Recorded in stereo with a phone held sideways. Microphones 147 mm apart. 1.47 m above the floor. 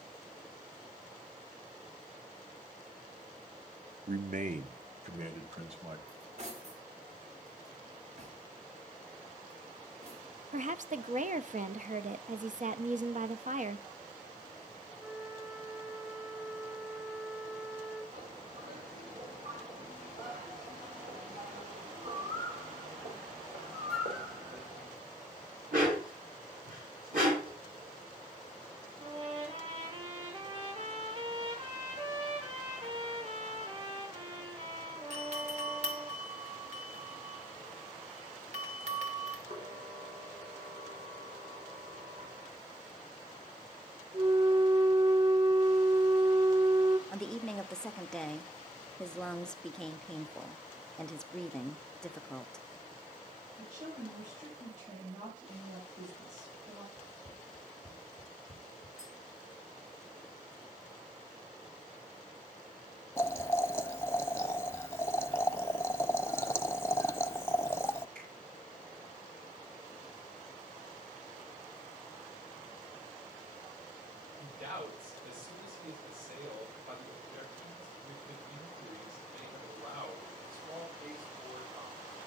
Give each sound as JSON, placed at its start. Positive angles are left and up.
{"t": 4.1, "sound": "a man speaking", "side_deg": -75, "distance_m": 0.5}
{"t": 6.1, "sound": "cutlery clinking", "side_deg": -50, "distance_m": 1.8}
{"t": 10.5, "sound": "a woman speaking", "side_deg": -60, "distance_m": 0.6}
{"t": 15.0, "sound": "a flute", "side_deg": -20, "distance_m": 1.8}
{"t": 18.1, "sound": "a bird", "side_deg": -65, "distance_m": 4.0}
{"t": 23.9, "sound": "a flute", "side_deg": 0, "distance_m": 0.7}
{"t": 25.7, "sound": "a dog barking", "side_deg": -70, "distance_m": 5.5}
{"t": 29.0, "sound": "a trumpet", "side_deg": -40, "distance_m": 4.5}
{"t": 35.1, "sound": "a doorbell", "side_deg": -50, "distance_m": 2.5}
{"t": 39.5, "sound": "a camera shutter", "side_deg": -50, "distance_m": 6.5}
{"t": 44.1, "sound": "a flute", "side_deg": -50, "distance_m": 1.5}
{"t": 47.1, "sound": "a woman speaking", "side_deg": 5, "distance_m": 0.6}
{"t": 53.6, "sound": "a woman speaking", "side_deg": -55, "distance_m": 7.0}
{"t": 57.0, "sound": "running footsteps", "side_deg": -25, "distance_m": 1.6}
{"t": 59.0, "sound": "tapping", "side_deg": -80, "distance_m": 9.0}
{"t": 63.2, "sound": "boiling", "side_deg": 15, "distance_m": 0.6}
{"t": 68.2, "sound": "a finger snap", "side_deg": -85, "distance_m": 7.5}
{"t": 74.4, "sound": "a man speaking", "side_deg": -80, "distance_m": 5.0}
{"t": 80.4, "sound": "a man speaking", "side_deg": -75, "distance_m": 8.5}